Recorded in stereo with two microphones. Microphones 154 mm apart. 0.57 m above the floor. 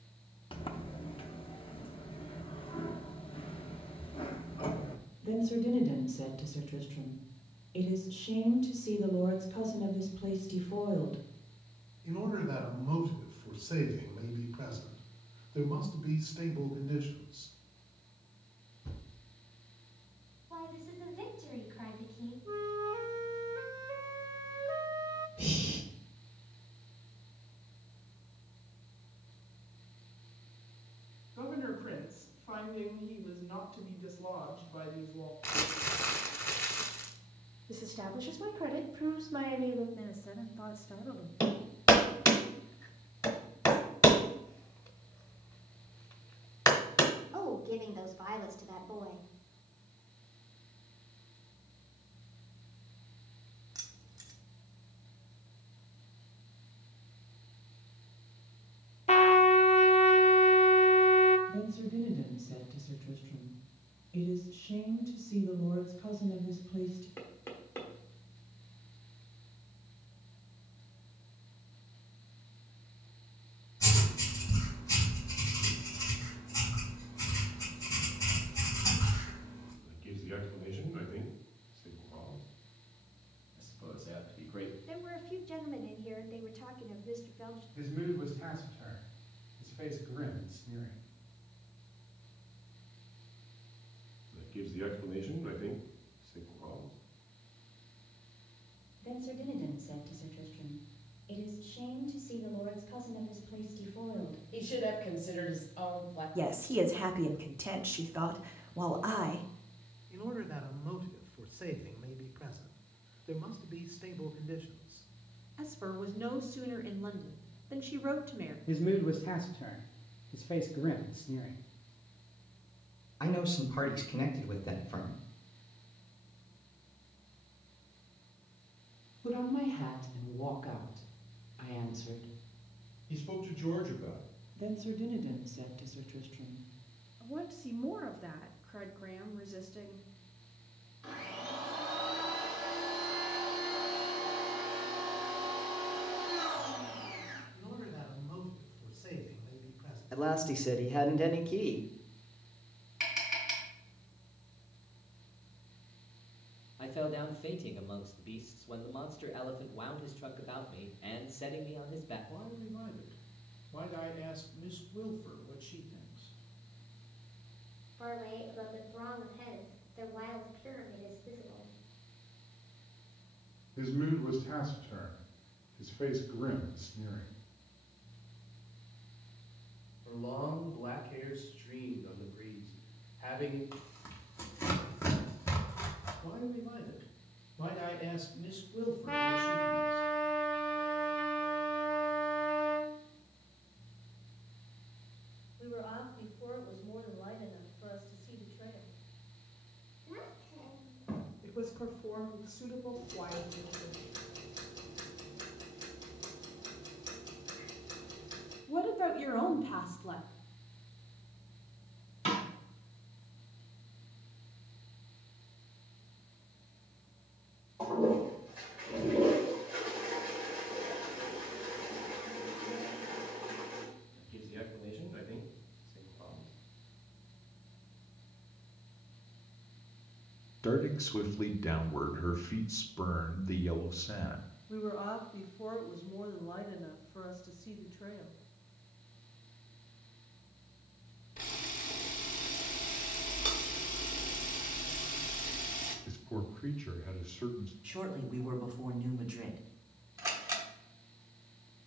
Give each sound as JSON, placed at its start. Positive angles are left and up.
{"t": 0.5, "sound": "a sliding door", "side_deg": 35, "distance_m": 0.6}
{"t": 5.2, "sound": "a woman speaking", "side_deg": 45, "distance_m": 1.5}
{"t": 12.0, "sound": "a man speaking", "side_deg": -30, "distance_m": 2.5}
{"t": 18.8, "sound": "a thud", "side_deg": 20, "distance_m": 2.0}
{"t": 20.5, "sound": "a woman speaking", "side_deg": -5, "distance_m": 4.0}
{"t": 22.4, "sound": "a flute", "side_deg": -25, "distance_m": 0.7}
{"t": 25.4, "sound": "breathing", "side_deg": 40, "distance_m": 1.7}
{"t": 31.4, "sound": "a woman speaking", "side_deg": 40, "distance_m": 4.0}
{"t": 35.4, "sound": "crumpling", "side_deg": 15, "distance_m": 0.9}
{"t": 37.7, "sound": "a woman speaking", "side_deg": -25, "distance_m": 1.3}
{"t": 40.0, "sound": "a woman speaking", "side_deg": 15, "distance_m": 0.7}
{"t": 41.4, "sound": "hammering", "side_deg": 25, "distance_m": 1.1}
{"t": 47.3, "sound": "a woman speaking", "side_deg": -20, "distance_m": 1.4}
{"t": 53.8, "sound": "keys jangling", "side_deg": -25, "distance_m": 0.8}
{"t": 59.1, "sound": "a trumpet", "side_deg": 45, "distance_m": 0.5}
{"t": 61.5, "sound": "a woman speaking", "side_deg": 20, "distance_m": 3.0}
{"t": 67.2, "sound": "knocking", "side_deg": 15, "distance_m": 1.2}
{"t": 73.8, "sound": "writing", "side_deg": 25, "distance_m": 3.0}
{"t": 79.8, "sound": "a man speaking", "side_deg": -5, "distance_m": 3.0}
{"t": 83.5, "sound": "a man speaking", "side_deg": -5, "distance_m": 3.0}
{"t": 84.9, "sound": "a woman speaking", "side_deg": 5, "distance_m": 1.3}
{"t": 87.8, "sound": "a man speaking", "side_deg": -15, "distance_m": 4.0}
{"t": 94.3, "sound": "a man speaking", "side_deg": 0, "distance_m": 3.0}
{"t": 99.0, "sound": "a woman speaking", "side_deg": 65, "distance_m": 2.0}
{"t": 104.5, "sound": "a woman speaking", "side_deg": 60, "distance_m": 2.5}
{"t": 106.3, "sound": "a woman speaking", "side_deg": -15, "distance_m": 0.7}
{"t": 110.1, "sound": "a man speaking", "side_deg": -10, "distance_m": 0.9}
{"t": 115.6, "sound": "a woman speaking", "side_deg": -15, "distance_m": 1.0}
{"t": 118.7, "sound": "a man speaking", "side_deg": 35, "distance_m": 0.7}
{"t": 123.2, "sound": "a man speaking", "side_deg": 25, "distance_m": 1.5}
{"t": 129.2, "sound": "a woman speaking", "side_deg": 50, "distance_m": 1.2}
{"t": 133.1, "sound": "a man speaking", "side_deg": 50, "distance_m": 3.0}
{"t": 134.6, "sound": "a woman speaking", "side_deg": -50, "distance_m": 1.0}
{"t": 137.2, "sound": "a woman speaking", "side_deg": 0, "distance_m": 0.6}
{"t": 141.0, "sound": "a blender", "side_deg": -5, "distance_m": 3.5}
{"t": 147.5, "sound": "a man speaking", "side_deg": 25, "distance_m": 3.5}
{"t": 150.1, "sound": "a man speaking", "side_deg": 5, "distance_m": 0.9}
{"t": 153.0, "sound": "tapping", "side_deg": 0, "distance_m": 3.5}
{"t": 156.8, "sound": "a man speaking", "side_deg": 40, "distance_m": 0.9}
{"t": 162.3, "sound": "a man speaking", "side_deg": 35, "distance_m": 2.0}
{"t": 168.0, "sound": "a woman speaking", "side_deg": -5, "distance_m": 1.7}
{"t": 173.8, "sound": "a man speaking", "side_deg": 30, "distance_m": 2.5}
{"t": 180.1, "sound": "a man speaking", "side_deg": 65, "distance_m": 2.0}
{"t": 183.7, "sound": "tearing paper", "side_deg": 15, "distance_m": 1.3}
{"t": 186.2, "sound": "a man speaking", "side_deg": 45, "distance_m": 3.0}
{"t": 189.1, "sound": "a trumpet", "side_deg": 5, "distance_m": 0.7}
{"t": 195.6, "sound": "a woman speaking", "side_deg": 50, "distance_m": 2.0}
{"t": 200.1, "sound": "a child speaking", "side_deg": 0, "distance_m": 1.2}
{"t": 201.4, "sound": "a woman speaking", "side_deg": 25, "distance_m": 1.3}
{"t": 202.9, "sound": "ticking", "side_deg": -30, "distance_m": 2.5}
{"t": 208.7, "sound": "a woman speaking", "side_deg": 40, "distance_m": 1.0}
{"t": 212.2, "sound": "a snare drum", "side_deg": 45, "distance_m": 3.0}
{"t": 217.8, "sound": "a toilet flushing", "side_deg": -10, "distance_m": 3.0}
{"t": 224.1, "sound": "a man speaking", "side_deg": -5, "distance_m": 3.0}
{"t": 230.6, "sound": "a man speaking", "side_deg": 20, "distance_m": 0.8}
{"t": 234.7, "sound": "a woman speaking", "side_deg": 25, "distance_m": 1.0}
{"t": 241.4, "sound": "a camera shutter", "side_deg": 60, "distance_m": 1.2}
{"t": 246.1, "sound": "a man speaking", "side_deg": 5, "distance_m": 1.1}
{"t": 247.8, "sound": "a man speaking", "side_deg": -5, "distance_m": 1.5}
{"t": 250.2, "sound": "a camera shutter", "side_deg": -20, "distance_m": 1.4}